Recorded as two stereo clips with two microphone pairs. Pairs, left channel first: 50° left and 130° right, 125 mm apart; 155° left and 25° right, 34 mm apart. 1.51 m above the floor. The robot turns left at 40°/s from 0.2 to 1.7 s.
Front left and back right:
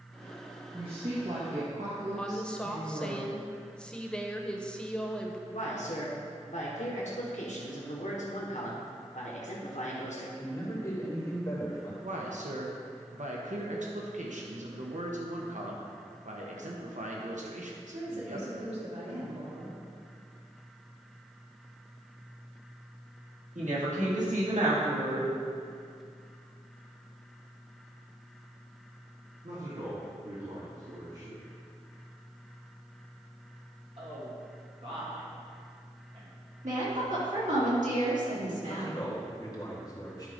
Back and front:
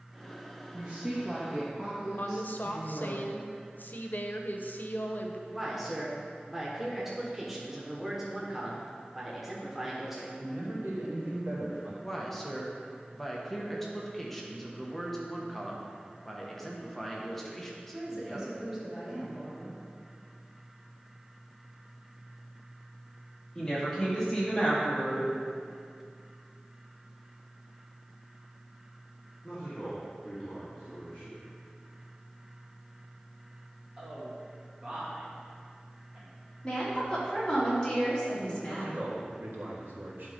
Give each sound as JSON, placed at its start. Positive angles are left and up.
{"t": 0.7, "sound": "a woman speaking", "azimuth_deg": -80, "distance_m": 1.4}
{"t": 2.2, "sound": "a woman speaking", "azimuth_deg": 130, "distance_m": 0.8}
{"t": 5.5, "sound": "a man speaking", "azimuth_deg": 60, "distance_m": 1.3}
{"t": 10.4, "sound": "a man speaking", "azimuth_deg": -15, "distance_m": 3.0}
{"t": 12.0, "sound": "a man speaking", "azimuth_deg": -120, "distance_m": 1.0}
{"t": 17.9, "sound": "a woman speaking", "azimuth_deg": -105, "distance_m": 2.5}
{"t": 23.6, "sound": "a woman speaking", "azimuth_deg": -130, "distance_m": 2.5}
{"t": 29.4, "sound": "a man speaking", "azimuth_deg": -140, "distance_m": 1.9}
{"t": 34.0, "sound": "a man speaking", "azimuth_deg": -85, "distance_m": 2.5}
{"t": 36.6, "sound": "a woman speaking", "azimuth_deg": -130, "distance_m": 3.0}
{"t": 38.7, "sound": "a man speaking", "azimuth_deg": -10, "distance_m": 2.0}